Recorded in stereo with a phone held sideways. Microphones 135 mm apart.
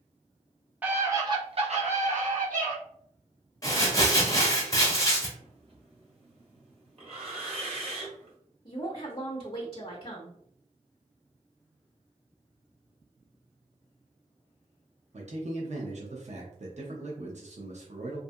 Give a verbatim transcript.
You won't have long to wait till I come. By taking advantage of the fact that different liquids assume a spheroidal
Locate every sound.
0.8 s a scream: 10° right (ahead or behind), 0.8 m; by 2.8 s 85° right, 1.1 m
3.6 s crumpling: 25° left (ahead or behind), 0.9 m
5.4 s breathing: 45° right (ahead or behind), 1.5 m
8.7 s a woman speaking: 40° left (ahead or behind), 0.7 m
15.1 s a man speaking: 60° right (ahead or behind), 0.7 m